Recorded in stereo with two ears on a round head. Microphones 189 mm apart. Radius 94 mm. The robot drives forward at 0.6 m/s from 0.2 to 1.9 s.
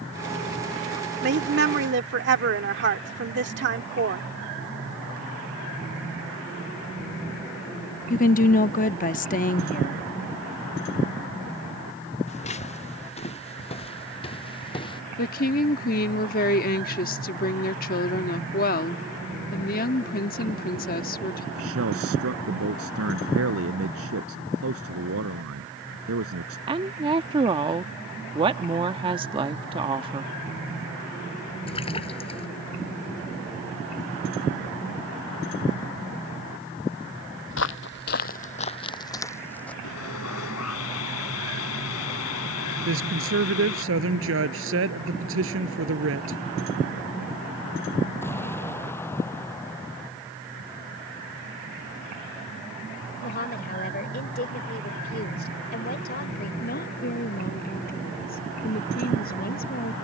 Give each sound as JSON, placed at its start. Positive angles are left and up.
{"t": 1.2, "sound": "a woman speaking", "side_deg": -55}
{"t": 8.1, "sound": "a woman speaking", "side_deg": 40}
{"t": 12.3, "sound": "footsteps", "side_deg": 35}
{"t": 15.2, "sound": "a woman speaking", "side_deg": 45}
{"t": 21.6, "sound": "a man speaking", "side_deg": -80}
{"t": 26.7, "sound": "a woman speaking", "side_deg": -25}
{"t": 31.7, "sound": "a splash", "side_deg": 25}
{"t": 37.5, "sound": "footsteps", "side_deg": 65}
{"t": 39.8, "sound": "sawing", "side_deg": 80}
{"t": 42.9, "sound": "a woman speaking", "side_deg": -70}
{"t": 48.2, "sound": "an explosion", "side_deg": 10}
{"t": 53.2, "sound": "a woman speaking", "side_deg": 45}
{"t": 56.6, "sound": "a woman speaking", "side_deg": 45}